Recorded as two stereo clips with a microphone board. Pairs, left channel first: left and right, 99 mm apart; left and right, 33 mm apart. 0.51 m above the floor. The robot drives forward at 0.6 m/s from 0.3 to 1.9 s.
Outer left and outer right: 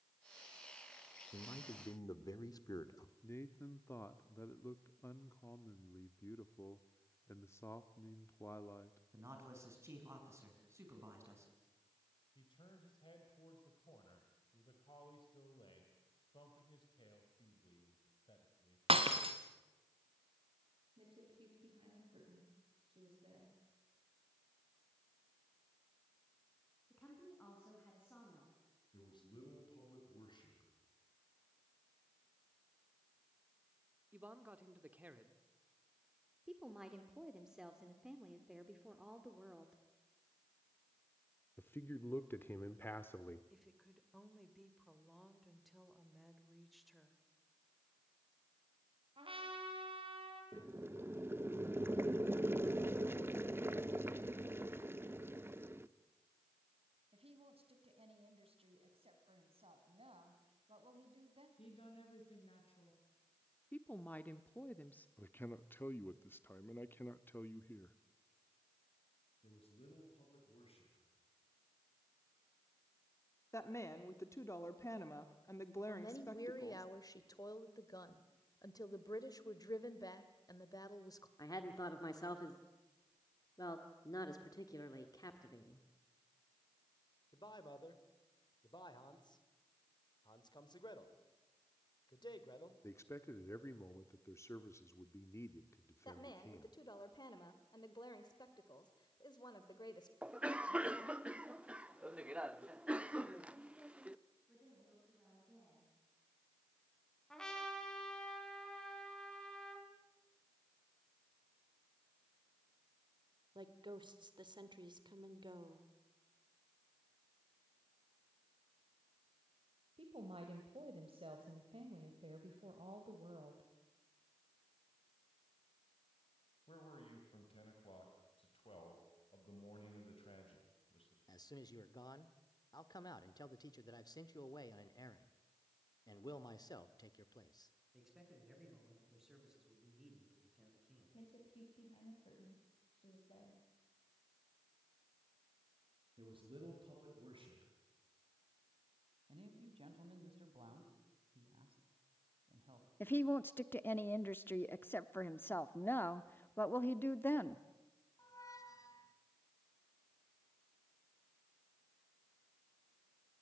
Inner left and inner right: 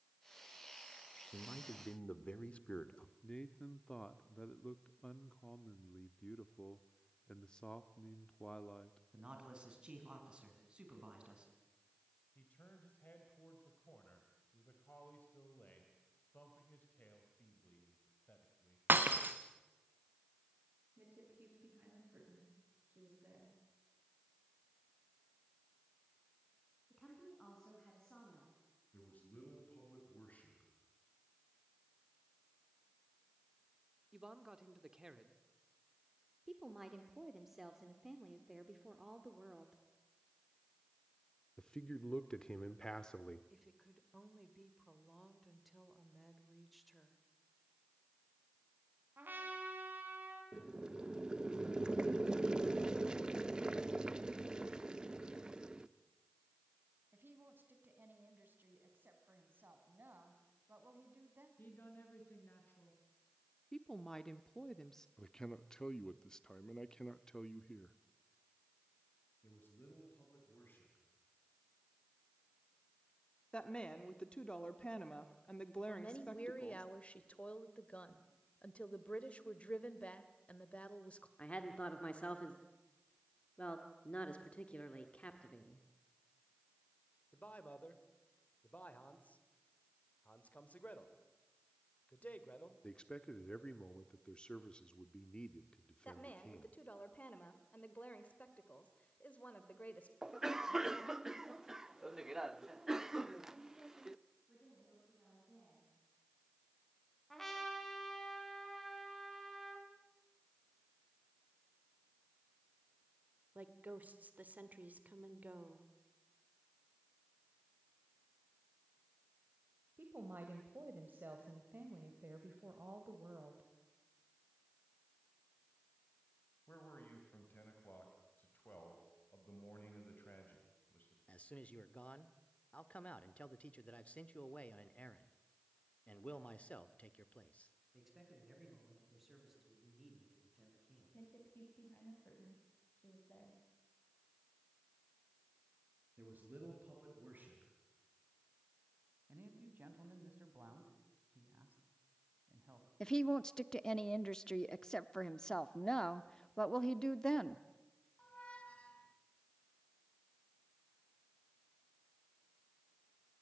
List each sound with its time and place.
1.3 s a man speaking: 35° left (ahead or behind), 1.4 m; by 3.1 s 40° left (ahead or behind), 1.2 m
3.2 s a man speaking: 25° left (ahead or behind), 0.8 m
9.1 s a man speaking: 30° right (ahead or behind), 5.5 m
12.3 s a man speaking: 55° left (ahead or behind), 3 m
18.9 s breaking glass: 70° right (ahead or behind), 2 m
21.0 s a woman speaking: 65° right (ahead or behind), 8.5 m
26.9 s a woman speaking: 20° left (ahead or behind), 5 m
28.9 s a man speaking: 50° left (ahead or behind), 7.5 m
34.1 s a man speaking: 15° right (ahead or behind), 1.3 m
36.5 s a woman speaking: 5° right (ahead or behind), 1.7 m
41.6 s a man speaking: 20° left (ahead or behind), 1.0 m
43.5 s a woman speaking: centre (ahead or behind), 2 m
49.2 s a trumpet: 65° right (ahead or behind), 4 m
50.5 s boiling: 25° right (ahead or behind), 0.6 m
57.1 s a woman speaking: 75° right (ahead or behind), 4 m
61.6 s a woman speaking: 75° left (ahead or behind), 6 m
63.7 s a woman speaking: 15° left (ahead or behind), 0.7 m
65.2 s a man speaking: 20° left (ahead or behind), 0.7 m
69.4 s a man speaking: 80° left, 7 m
73.5 s a woman speaking: 30° left (ahead or behind), 1.3 m
75.9 s a woman speaking: 40° left (ahead or behind), 1.7 m
81.4 s a woman speaking: 40° left (ahead or behind), 1.4 m
87.3 s a man speaking: 50° left (ahead or behind), 2 m
92.8 s a man speaking: 30° left (ahead or behind), 1.1 m
96.0 s a woman speaking: 45° left (ahead or behind), 1.6 m
100.2 s a cough: 15° right (ahead or behind), 0.8 m
104.5 s a woman speaking: 5° right (ahead or behind), 8.5 m
107.3 s a trumpet: 5° left (ahead or behind), 3.5 m
113.5 s a woman speaking: 50° right (ahead or behind), 1.9 m
120.0 s a woman speaking: 70° right (ahead or behind), 2 m
126.7 s a man speaking: 70° left (ahead or behind), 3.5 m
131.3 s a man speaking: 45° left (ahead or behind), 1.0 m
137.9 s a man speaking: 5° right (ahead or behind), 6.5 m
141.1 s a woman speaking: 75° left (ahead or behind), 3.5 m
146.2 s a man speaking: 60° right (ahead or behind), 7.5 m
149.3 s a man speaking: 70° right (ahead or behind), 3.5 m
153.0 s a woman speaking: 20° left (ahead or behind), 0.7 m
158.2 s a squeak: 35° left (ahead or behind), 1.5 m